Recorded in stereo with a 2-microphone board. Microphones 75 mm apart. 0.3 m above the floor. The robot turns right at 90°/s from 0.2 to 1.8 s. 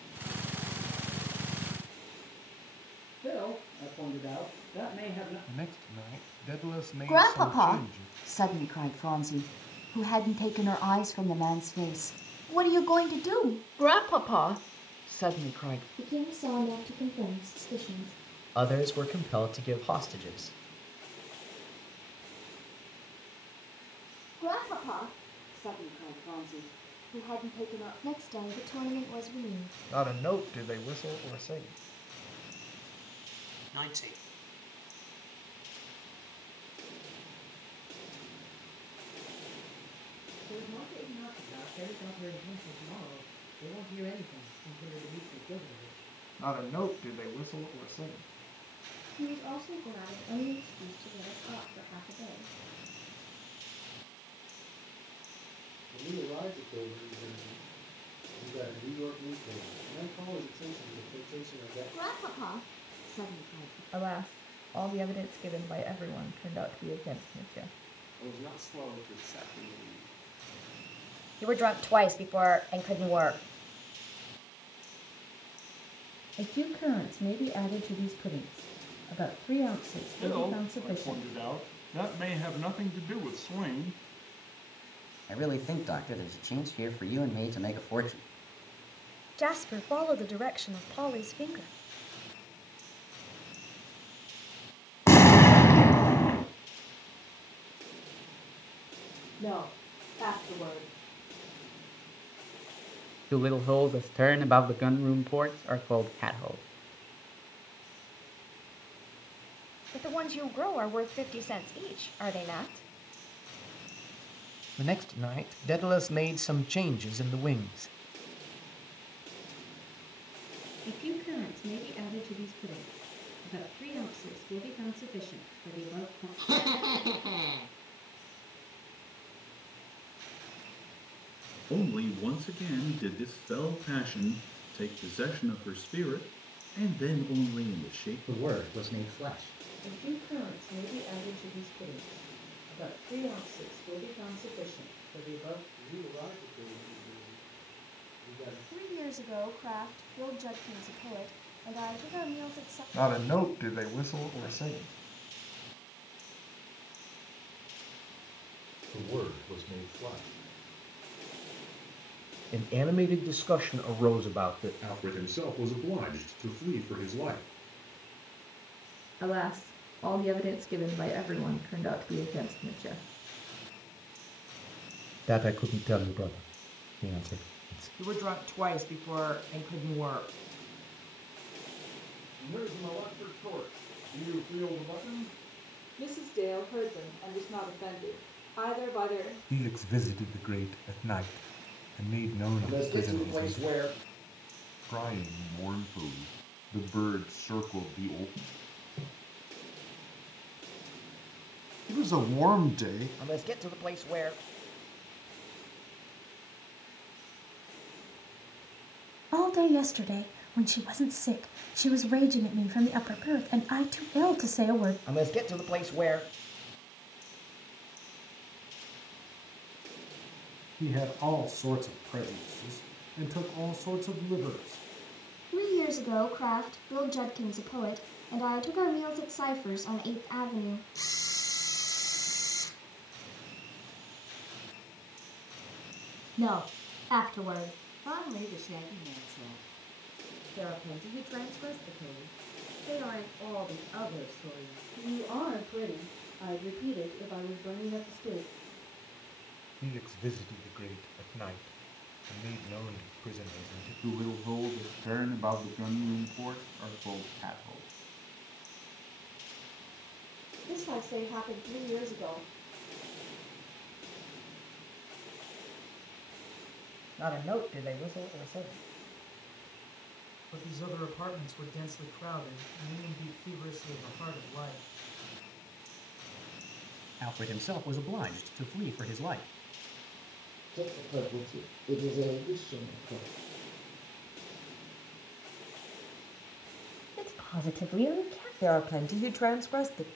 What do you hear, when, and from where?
3.2 s a man speaking: 25° left (ahead or behind), 5.5 m
5.5 s a man speaking: 10° left (ahead or behind), 1.5 m
7.1 s a woman speaking: 50° left (ahead or behind), 1.5 m
13.8 s a woman speaking: 20° left (ahead or behind), 1.1 m
16.0 s a woman speaking: 75° right (ahead or behind), 5 m
18.6 s a man speaking: centre (ahead or behind), 1.3 m
24.4 s a woman speaking: 35° left (ahead or behind), 8.5 m
28.0 s a woman speaking: 60° left (ahead or behind), 2.5 m
29.9 s a man speaking: 15° left (ahead or behind), 1.2 m
33.7 s a man speaking: 45° right (ahead or behind), 2 m
40.5 s a man speaking: 10° left (ahead or behind), 4.5 m
46.4 s a man speaking: 25° left (ahead or behind), 2.5 m
49.2 s a woman speaking: 80° right, 5.5 m
55.9 s a man speaking: 50° right (ahead or behind), 8 m
61.9 s a woman speaking: 55° left (ahead or behind), 2.5 m
63.9 s a woman speaking: 20° right (ahead or behind), 1.2 m
68.2 s a man speaking: 5° right (ahead or behind), 5.5 m
71.4 s a woman speaking: 25° right (ahead or behind), 1.3 m
76.4 s a woman speaking: 45° left (ahead or behind), 1.6 m
80.2 s a man speaking: 5° right (ahead or behind), 2.5 m
85.3 s a man speaking: 45° left (ahead or behind), 2 m
89.4 s a woman speaking: centre (ahead or behind), 1.0 m
95.1 s an explosion: 40° left (ahead or behind), 1.5 m
99.4 s a woman speaking: 40° left (ahead or behind), 7 m
103.3 s a man speaking: 15° right (ahead or behind), 0.9 m
109.9 s a woman speaking: 20° left (ahead or behind), 1.0 m
114.8 s a man speaking: 5° left (ahead or behind), 1.0 m
120.8 s a woman speaking: 10° left (ahead or behind), 5.5 m
126.4 s laughter: 65° right (ahead or behind), 2.5 m
131.7 s a man speaking: 15° left (ahead or behind), 3.5 m
138.3 s a man speaking: 55° right (ahead or behind), 5.5 m
139.8 s a woman speaking: 35° right (ahead or behind), 8.5 m
145.8 s a man speaking: 65° right (ahead or behind), 8.5 m
148.7 s a woman speaking: 50° right (ahead or behind), 1.9 m
152.9 s a man speaking: 35° left (ahead or behind), 1.9 m
158.9 s a man speaking: 65° right (ahead or behind), 7.5 m
162.5 s a man speaking: 20° right (ahead or behind), 1.0 m
164.8 s a man speaking: 40° right (ahead or behind), 5.5 m
169.2 s a woman speaking: 10° right (ahead or behind), 3.5 m
175.3 s a man speaking: 5° left (ahead or behind), 1.3 m
178.0 s a woman speaking: 30° right (ahead or behind), 2.5 m
182.4 s a man speaking: 65° right (ahead or behind), 7.5 m
186.0 s a woman speaking: 25° left (ahead or behind), 8.5 m
189.5 s a man speaking: 40° left (ahead or behind), 1.8 m
192.6 s a man speaking: 75° right (ahead or behind), 6.5 m
194.9 s a man speaking: 40° left (ahead or behind), 1.6 m
198.4 s footsteps: 65° right (ahead or behind), 4 m
201.9 s a man speaking: 55° right (ahead or behind), 1.6 m
203.2 s a man speaking: 5° right (ahead or behind), 1.0 m
209.3 s a woman speaking: 45° right (ahead or behind), 1.6 m
215.1 s a man speaking: 5° left (ahead or behind), 1.4 m
220.8 s a man speaking: 50° right (ahead or behind), 2 m
225.5 s a woman speaking: 60° left (ahead or behind), 2.5 m
230.9 s a camera shutter: 50° left (ahead or behind), 1.1 m
236.4 s a woman speaking: 65° right (ahead or behind), 2.5 m
238.1 s a woman speaking: 45° right (ahead or behind), 3.5 m
240.6 s a woman speaking: 35° right (ahead or behind), 3.5 m
245.0 s a woman speaking: 30° right (ahead or behind), 9.5 m
249.8 s a man speaking: 15° left (ahead or behind), 1.4 m
254.0 s a man speaking: 55° right (ahead or behind), 2.5 m
260.7 s a woman speaking: 60° right (ahead or behind), 6 m
267.2 s a man speaking: 25° right (ahead or behind), 1.6 m
270.5 s a man speaking: 65° left (ahead or behind), 3 m
277.2 s a man speaking: 35° right (ahead or behind), 1.8 m
280.7 s a man speaking: 80° right, 8 m
287.2 s a woman speaking: 25° left (ahead or behind), 1.2 m
288.6 s a woman speaking: 45° left (ahead or behind), 1.7 m